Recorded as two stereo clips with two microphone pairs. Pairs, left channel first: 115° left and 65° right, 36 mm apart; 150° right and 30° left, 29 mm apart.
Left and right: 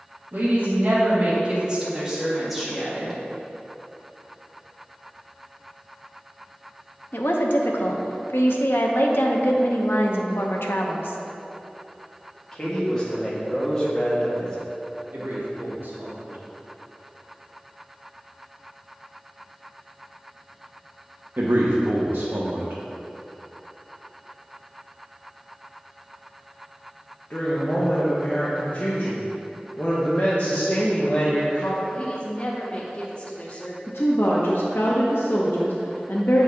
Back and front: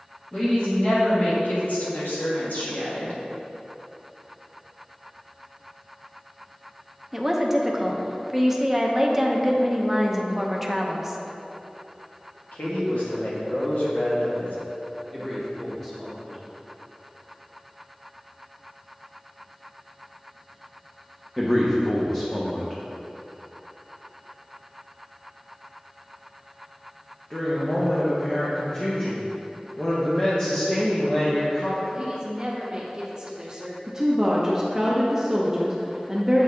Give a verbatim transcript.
Ladies never make gifts to their servants, she added. It wasn't difficult, for you see I had laid down a good many lines in former travels. Katie was to make rose red with April Fool's Gold. April Fool's Gold. During a moment of apparent confusion, one of the men sustaining Lanyard caught. Ladies never make gifts to their servants. The two barges crowded the soldiers, and very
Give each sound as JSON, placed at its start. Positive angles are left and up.
{"t": 0.3, "sound": "a woman speaking", "azimuth_deg": -95, "distance_m": 1.4}
{"t": 7.1, "sound": "a woman speaking", "azimuth_deg": 110, "distance_m": 0.7}
{"t": 12.5, "sound": "a man speaking", "azimuth_deg": -175, "distance_m": 1.6}
{"t": 15.1, "sound": "a man speaking", "azimuth_deg": -75, "distance_m": 1.7}
{"t": 21.4, "sound": "a man speaking", "azimuth_deg": -75, "distance_m": 0.8}
{"t": 27.3, "sound": "a woman speaking", "azimuth_deg": 155, "distance_m": 0.8}
{"t": 31.9, "sound": "a woman speaking", "azimuth_deg": 75, "distance_m": 0.7}
{"t": 33.9, "sound": "a woman speaking", "azimuth_deg": 100, "distance_m": 0.6}